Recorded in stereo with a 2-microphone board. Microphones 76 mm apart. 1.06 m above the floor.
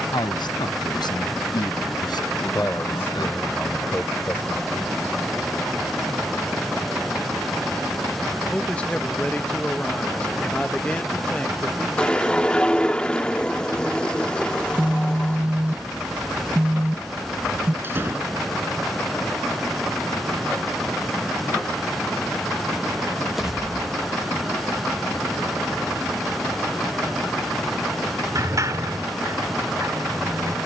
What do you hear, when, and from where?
0.1 s a man speaking: 80° left; by 3.4 s 75° left (ahead or behind)
2.4 s a man speaking: 30° left (ahead or behind)
8.5 s a man speaking: 15° left (ahead or behind)
12.0 s a whoosh: 15° left (ahead or behind)
14.6 s a phone buzzing: 20° right (ahead or behind)
17.8 s a door slam: 30° right (ahead or behind)
23.4 s a pop: 5° right (ahead or behind)
28.4 s a sliding door: 50° right (ahead or behind)